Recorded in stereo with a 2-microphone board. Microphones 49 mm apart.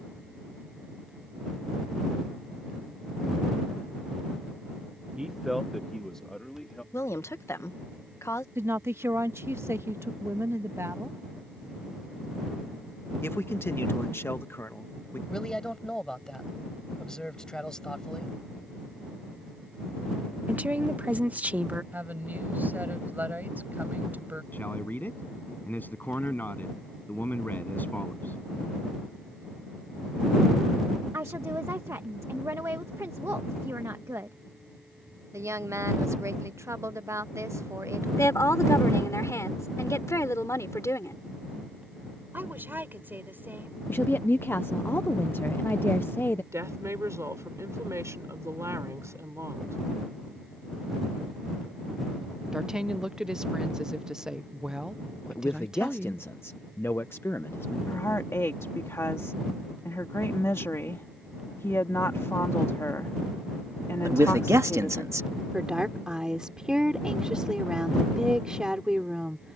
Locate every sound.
5.2 s a man speaking: 25° right (ahead or behind); by 6.8 s 15° left (ahead or behind)
6.9 s a woman speaking: 70° left (ahead or behind)
8.6 s a woman speaking: 60° right (ahead or behind)
13.2 s a man speaking: 55° left (ahead or behind)
15.3 s a man speaking: 15° left (ahead or behind)
20.5 s a woman speaking: 35° right (ahead or behind)
21.9 s a woman speaking: 40° right (ahead or behind)
24.5 s a man speaking: 40° left (ahead or behind)
31.1 s a woman speaking: 70° right (ahead or behind)
35.3 s a woman speaking: 70° right (ahead or behind)
38.2 s a woman speaking: 85° left
42.3 s a woman speaking: 45° right (ahead or behind)
43.9 s a woman speaking: 50° left (ahead or behind)
46.5 s a woman speaking: 80° right
52.5 s a woman speaking: 15° right (ahead or behind)
55.3 s a man speaking: 55° left (ahead or behind)
57.9 s a woman speaking: 65° left (ahead or behind)
64.0 s a man speaking: 85° right
65.5 s a woman speaking: 15° right (ahead or behind)